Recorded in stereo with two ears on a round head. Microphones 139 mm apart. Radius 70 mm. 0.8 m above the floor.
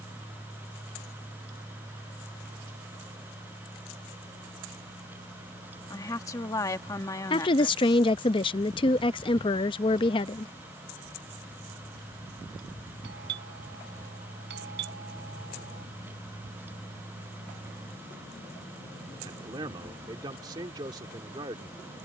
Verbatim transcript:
I have to rely upon my own After efforts. This strange exhibition, the two ex-emperors were beheaded. At Palermo, they dumped Saint Joseph in the garden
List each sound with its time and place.
5.9 s a woman speaking: 20° left (ahead or behind)
7.3 s a woman speaking: 30° left (ahead or behind)
13.0 s a doorbell: 75° right (ahead or behind)
19.2 s a man speaking: 30° right (ahead or behind)